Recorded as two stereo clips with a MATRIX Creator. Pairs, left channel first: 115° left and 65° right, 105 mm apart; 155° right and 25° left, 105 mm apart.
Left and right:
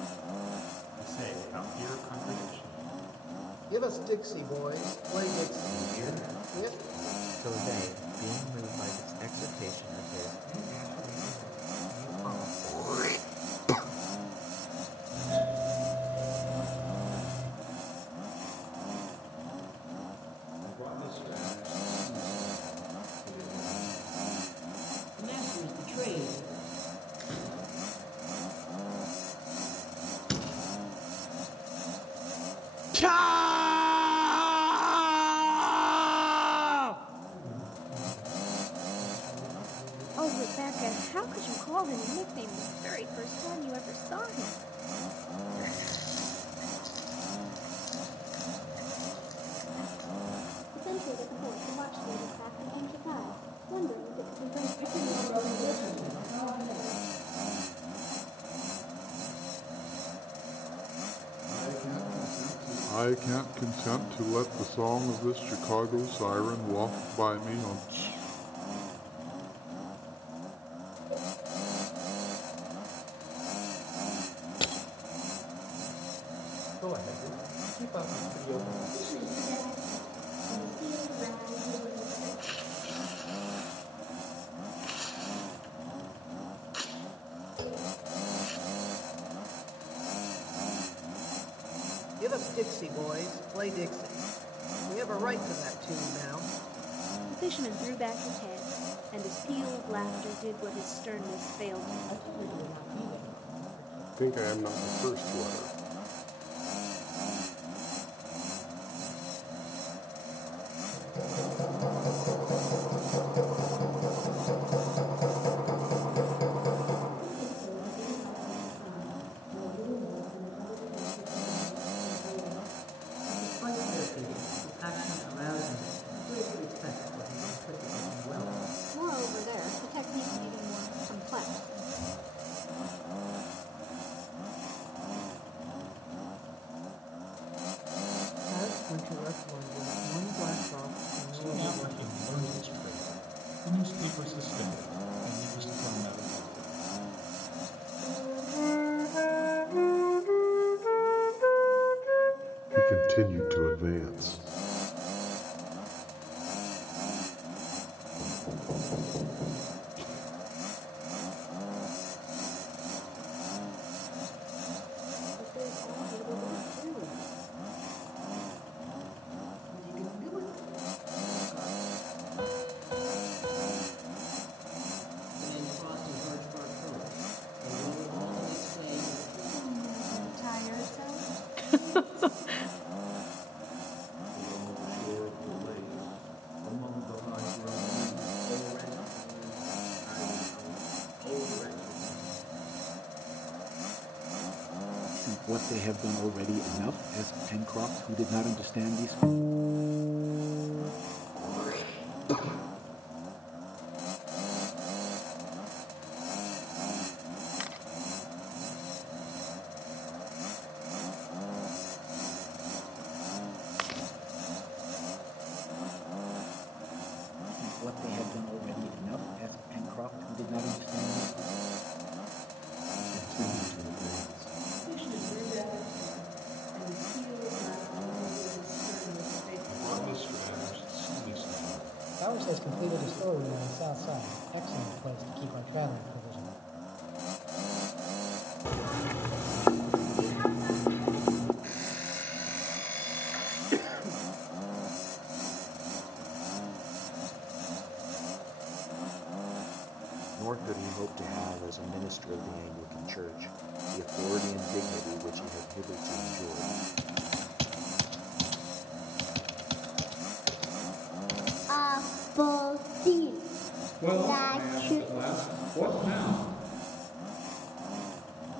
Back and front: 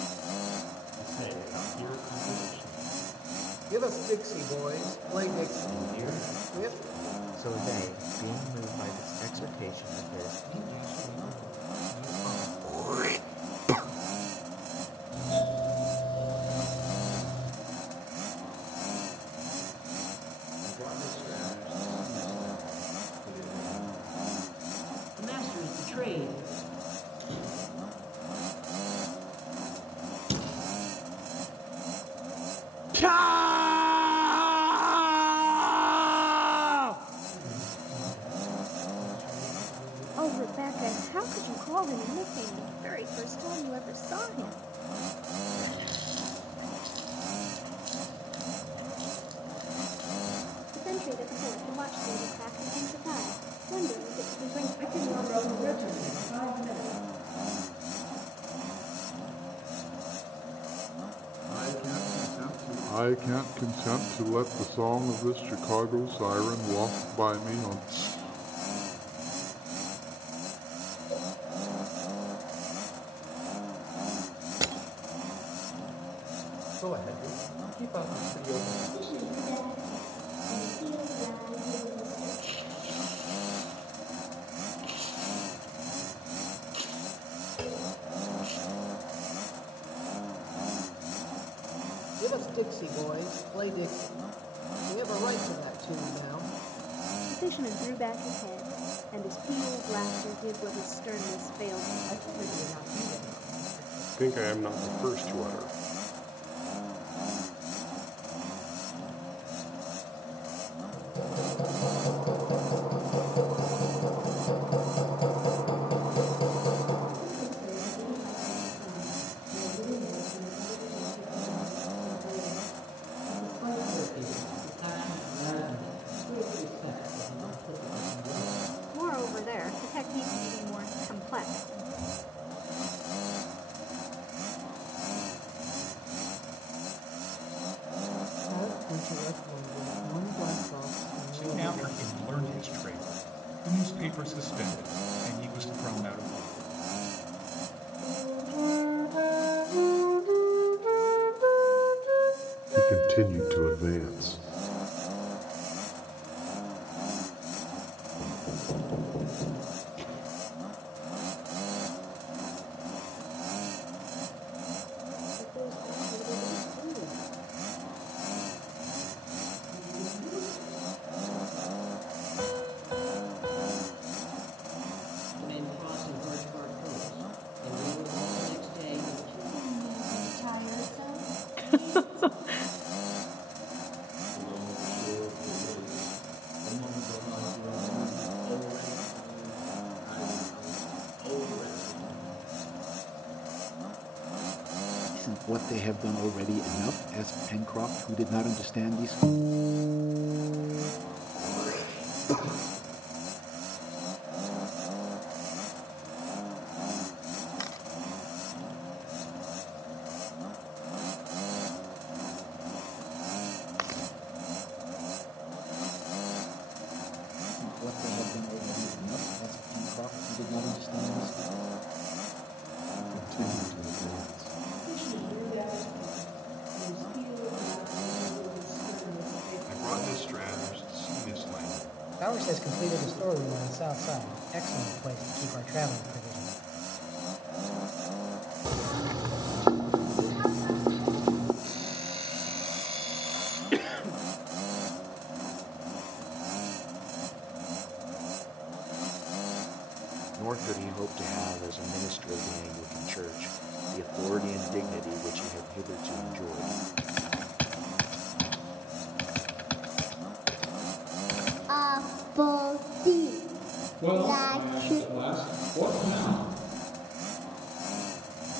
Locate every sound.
1.0 s a man speaking: 160° left, 3 m
3.7 s a man speaking: 80° left, 1.9 m
5.7 s a man speaking: 15° left, 9.5 m
7.4 s a man speaking: 115° right, 1.8 m
10.4 s a man speaking: 175° left, 5 m
12.6 s throat clearing: 70° left, 0.6 m
15.1 s a doorbell: 140° right, 3 m
20.6 s a man speaking: 80° left, 6.5 m
25.2 s a man speaking: 105° left, 5 m
27.2 s a door slam: 30° left, 5.5 m
32.9 s a scream: straight ahead, 0.8 m
37.3 s a man speaking: 125° left, 9 m
40.2 s a woman speaking: 50° left, 0.8 m
45.5 s a running tap: 60° left, 3 m
50.8 s a woman speaking: 110° left, 1.5 m
54.8 s a woman speaking: 45° right, 8 m
61.5 s a man speaking: 120° left, 5.5 m
62.9 s a man speaking: 60° left, 0.7 m
67.9 s whispering: 125° right, 2.0 m
71.1 s a cowbell: 110° right, 1.1 m
74.6 s crushing: 75° left, 0.5 m
76.8 s a man speaking: 140° left, 2.5 m
78.8 s a woman speaking: 10° left, 9 m
82.4 s tearing paper: 20° left, 2.5 m
87.6 s a clunk: 50° right, 1.8 m
92.2 s a man speaking: 145° right, 2.5 m
97.3 s a woman speaking: 150° right, 0.7 m
102.1 s a woman speaking: 100° left, 2.5 m
104.2 s a man speaking: 100° left, 1.0 m
110.9 s hammering: 160° left, 7.5 m
117.2 s a woman speaking: 75° left, 8.5 m
123.3 s a man speaking: 40° left, 5 m
128.9 s a woman speaking: 90° right, 1.3 m
131.9 s breathing: 20° right, 4.5 m
138.5 s a woman speaking: straight behind, 1.3 m
141.3 s a man speaking: 65° right, 3.5 m
148.0 s a flute: 50° left, 0.8 m
152.8 s a man speaking: 110° right, 1.4 m
158.2 s knocking: 160° right, 2 m
160.0 s a gunshot: 110° left, 10 m
165.4 s a woman speaking: 150° right, 1.8 m
169.7 s a woman speaking: 30° left, 4 m
172.4 s a piano: 25° right, 1.4 m
175.4 s a man speaking: 20° right, 5.5 m
179.3 s a woman speaking: 60° left, 3.5 m
181.6 s a giggle: 170° left, 0.8 m
184.3 s a man speaking: 50° left, 5 m
188.4 s a man speaking: 155° left, 6 m
195.1 s a man speaking: 100° right, 0.9 m
199.2 s a guitar: 10° left, 0.9 m
201.3 s throat clearing: 140° left, 8 m
207.6 s a camera shutter: 130° right, 0.8 m
213.8 s chewing: 20° left, 0.7 m
217.5 s a man speaking: 135° right, 2 m
223.0 s a man speaking: 145° left, 8 m
224.7 s a woman speaking: straight ahead, 10 m
229.7 s a man speaking: 60° right, 5 m
232.2 s a man speaking: 70° right, 2 m
238.7 s knocking: 55° left, 1.0 m
241.6 s an alarm clock: 40° left, 4 m
243.7 s a cough: 70° right, 0.7 m
250.4 s a man speaking: 50° right, 0.8 m
257.0 s typing on a keyboard: 85° right, 0.9 m
261.7 s singing: 60° left, 1.0 m
264.0 s a man speaking: 45° left, 9 m
265.8 s a drawer: 160° left, 4.5 m